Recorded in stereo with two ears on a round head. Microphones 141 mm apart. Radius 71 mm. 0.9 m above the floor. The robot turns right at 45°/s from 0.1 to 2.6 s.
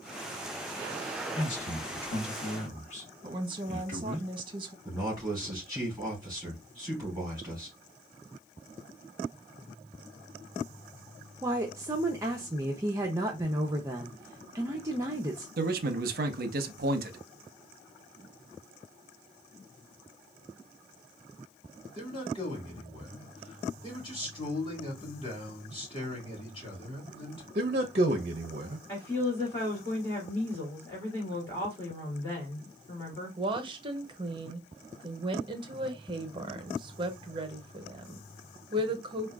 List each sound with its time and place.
1.4 s a man speaking: 75° left, 1.7 m; by 4.2 s 135° left, 1.7 m
3.2 s a woman speaking: 30° right (ahead or behind), 0.9 m
4.8 s a man speaking: 5° left (ahead or behind), 2.5 m
11.4 s a woman speaking: 20° right (ahead or behind), 0.5 m
15.6 s a man speaking: 60° right (ahead or behind), 0.6 m
21.9 s a man speaking: 35° left (ahead or behind), 2.5 m
27.6 s a man speaking: 45° right (ahead or behind), 0.6 m
28.9 s a woman speaking: 20° left (ahead or behind), 1.9 m
33.4 s a woman speaking: 30° right (ahead or behind), 0.7 m